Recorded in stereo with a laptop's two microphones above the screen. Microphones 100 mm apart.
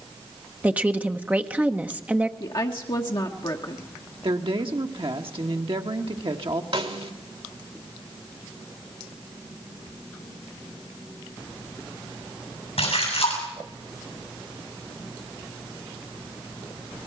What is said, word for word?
They treated him with great kindness, and their... The ice was not broken. Their days were passed in endeavoring to catch all...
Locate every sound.
0.6 s a woman speaking: 15° right (ahead or behind), 0.8 m
2.4 s a woman speaking: 45° left (ahead or behind), 1.2 m
4.2 s a woman speaking: 60° right (ahead or behind), 1.5 m
6.7 s a snare drum: 70° right (ahead or behind), 1.9 m
12.8 s a splash: 80° left, 7.5 m